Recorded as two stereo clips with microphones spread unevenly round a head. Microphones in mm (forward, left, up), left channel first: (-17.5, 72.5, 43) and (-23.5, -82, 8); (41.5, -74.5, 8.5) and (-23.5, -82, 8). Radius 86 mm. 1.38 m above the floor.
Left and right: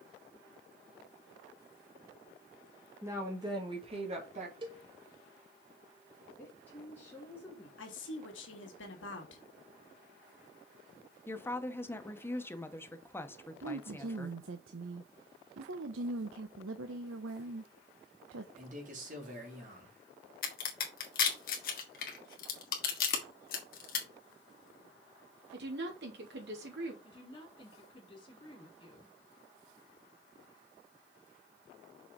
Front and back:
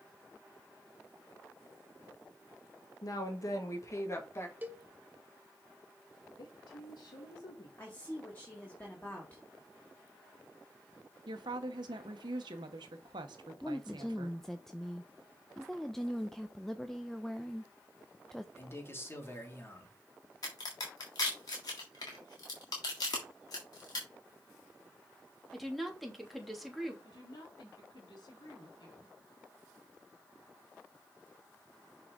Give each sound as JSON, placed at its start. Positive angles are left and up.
{"t": 3.0, "sound": "a woman speaking", "azimuth_deg": -15, "distance_m": 2.0}
{"t": 4.6, "sound": "a cowbell", "azimuth_deg": -150, "distance_m": 1.0}
{"t": 6.4, "sound": "a woman speaking", "azimuth_deg": 10, "distance_m": 2.0}
{"t": 7.8, "sound": "a woman speaking", "azimuth_deg": 85, "distance_m": 2.0}
{"t": 11.3, "sound": "a woman speaking", "azimuth_deg": 165, "distance_m": 1.0}
{"t": 13.6, "sound": "a woman speaking", "azimuth_deg": -80, "distance_m": 0.6}
{"t": 18.6, "sound": "a man speaking", "azimuth_deg": -45, "distance_m": 2.5}
{"t": 20.4, "sound": "a crack", "azimuth_deg": 60, "distance_m": 1.5}
{"t": 25.5, "sound": "a woman speaking", "azimuth_deg": -85, "distance_m": 3.0}
{"t": 27.0, "sound": "a woman speaking", "azimuth_deg": 25, "distance_m": 3.5}